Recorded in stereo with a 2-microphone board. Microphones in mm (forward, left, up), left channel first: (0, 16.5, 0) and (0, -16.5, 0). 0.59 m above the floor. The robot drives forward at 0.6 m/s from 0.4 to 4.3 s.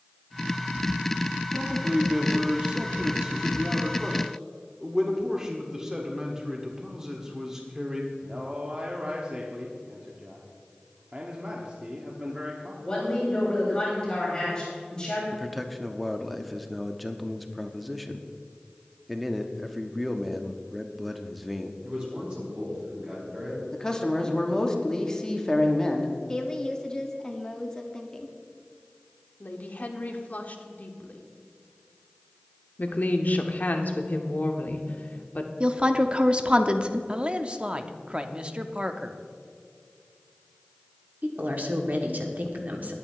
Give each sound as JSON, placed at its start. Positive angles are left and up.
{"t": 1.5, "sound": "a man speaking", "side_deg": -20, "distance_m": 1.0}
{"t": 8.2, "sound": "a man speaking", "side_deg": -30, "distance_m": 1.2}
{"t": 12.8, "sound": "a woman speaking", "side_deg": 25, "distance_m": 4.0}
{"t": 15.3, "sound": "a man speaking", "side_deg": 5, "distance_m": 0.7}
{"t": 21.8, "sound": "a man speaking", "side_deg": -30, "distance_m": 4.5}
{"t": 23.7, "sound": "a man speaking", "side_deg": 25, "distance_m": 1.2}
{"t": 26.3, "sound": "a woman speaking", "side_deg": 25, "distance_m": 1.0}
{"t": 29.4, "sound": "a woman speaking", "side_deg": 55, "distance_m": 1.2}
{"t": 32.8, "sound": "a woman speaking", "side_deg": 55, "distance_m": 1.1}
{"t": 35.6, "sound": "a woman speaking", "side_deg": -25, "distance_m": 0.7}
{"t": 37.1, "sound": "a man speaking", "side_deg": -30, "distance_m": 0.7}
{"t": 41.2, "sound": "a woman speaking", "side_deg": -50, "distance_m": 1.6}